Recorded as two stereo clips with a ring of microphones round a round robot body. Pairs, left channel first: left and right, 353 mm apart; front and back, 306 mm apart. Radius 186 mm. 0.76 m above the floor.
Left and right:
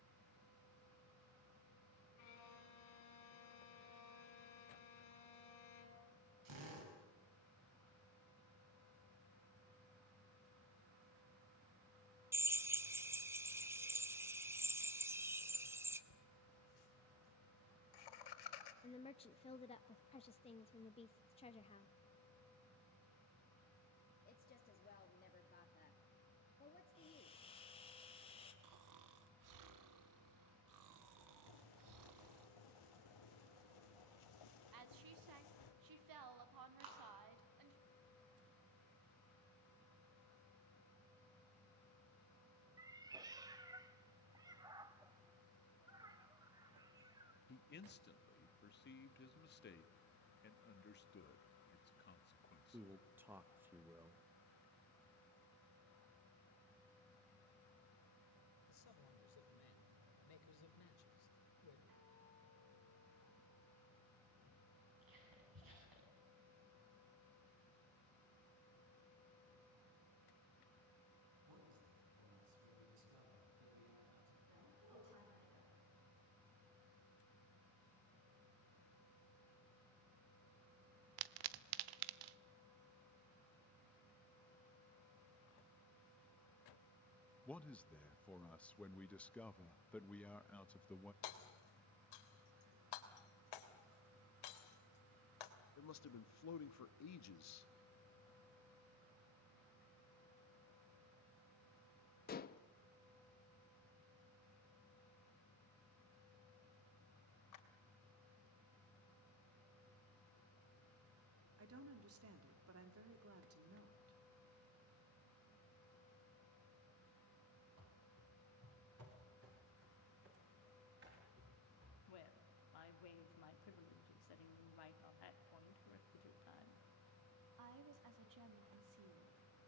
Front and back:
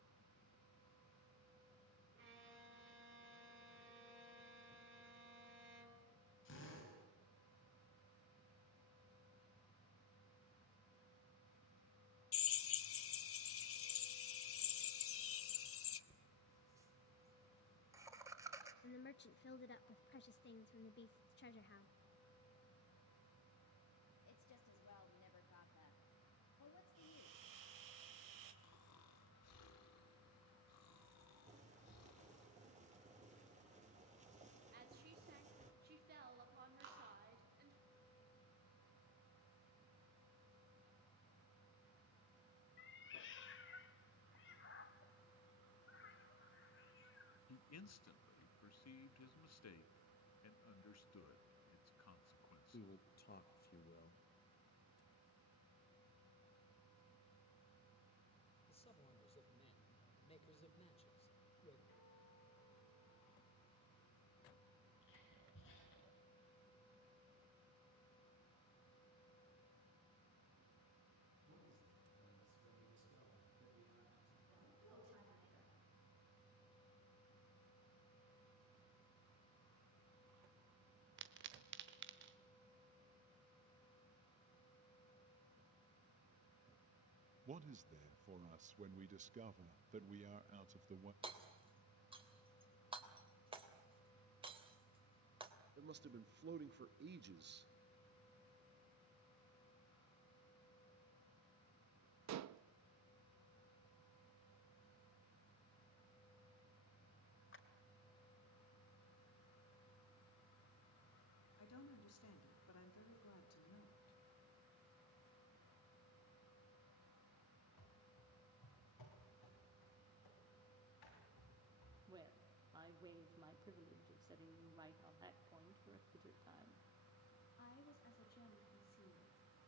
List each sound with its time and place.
2.1 s a violin: 125° left, 6.5 m
6.5 s a drill: 55° right, 6 m
12.3 s a drill: 10° right, 0.8 m
16.1 s laughter: 100° left, 3.5 m
18.8 s a woman speaking: 25° left, 0.7 m
24.2 s a woman speaking: 25° left, 1.4 m
26.9 s a hiss: 165° left, 2.5 m
28.6 s snoring: 50° right, 1.0 m
31.5 s boiling: 110° left, 3 m
34.7 s a woman speaking: 120° right, 2.5 m
36.8 s a clap: 120° right, 7.5 m
42.8 s a cat meowing: 15° right, 0.6 m
47.5 s a man speaking: 30° left, 1.2 m
52.7 s a man speaking: 10° right, 1.0 m
58.7 s a man speaking: 70° left, 3 m
61.9 s a guitar: 65° right, 5 m
65.0 s whispering: 60° right, 7.5 m
71.5 s a man speaking: 120° right, 8 m
74.5 s a woman speaking: 130° right, 9.5 m
81.2 s a pop: 120° right, 0.8 m
87.5 s a man speaking: 170° left, 0.6 m
91.2 s hammering: 105° left, 3 m
95.8 s a man speaking: 125° left, 1.0 m
102.3 s dishes clattering: 155° left, 0.7 m
107.5 s a clap: 50° left, 2.5 m
111.6 s a woman speaking: 40° right, 2.5 m
117.8 s running footsteps: 50° right, 6.5 m; by 122.0 s 25° right, 11.5 m
122.1 s a woman speaking: 105° left, 1.7 m
127.6 s a woman speaking: 60° right, 2.5 m